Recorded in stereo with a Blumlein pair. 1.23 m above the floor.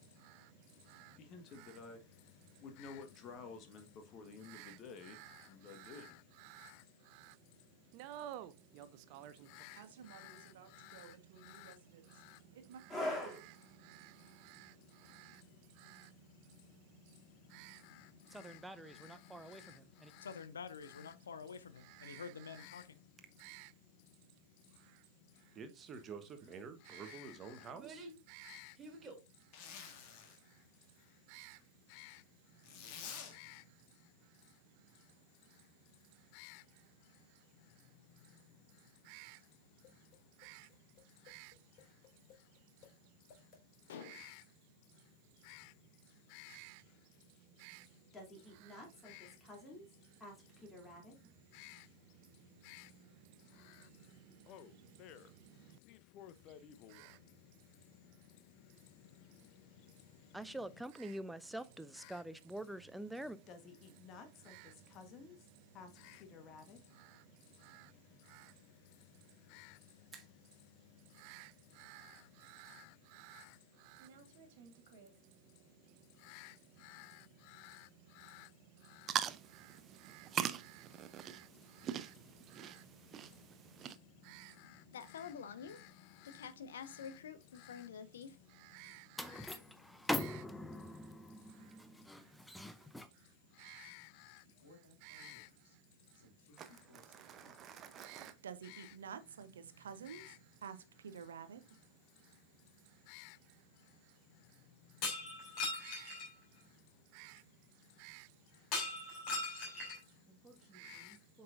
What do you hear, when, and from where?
1.2 s a man speaking: 35° left, 1.5 m
7.9 s a man speaking: 45° right, 0.7 m
9.7 s a woman speaking: 55° right, 1.4 m
12.9 s a scream: 10° left, 4 m
18.3 s a man speaking: 5° right, 0.7 m
20.2 s a man speaking: 70° left, 0.7 m
23.2 s a finger snap: 15° right, 0.8 m
25.6 s a man speaking: 25° right, 1.1 m
27.7 s a child speaking: 15° right, 2.5 m
29.5 s a zipper: 45° left, 1.4 m
39.8 s tapping: 40° left, 5 m
43.9 s dishes clattering: 55° left, 1.0 m
48.1 s a woman speaking: 20° left, 3 m
54.5 s a man speaking: 40° left, 0.8 m
60.3 s a woman speaking: 5° right, 0.5 m
63.5 s a woman speaking: 30° left, 1.4 m
70.1 s a finger snap: 15° right, 1.3 m
74.0 s a woman speaking: 50° right, 2 m
79.1 s chewing: 25° right, 0.5 m
84.9 s a woman speaking: 65° left, 0.8 m
89.2 s a door slam: 5° left, 0.6 m
94.5 s a man speaking: 60° left, 2 m
96.6 s crumpling: 30° right, 0.7 m
98.4 s a woman speaking: 65° right, 0.8 m
105.0 s breaking glass: 40° left, 3 m
110.3 s a woman speaking: 5° right, 1.8 m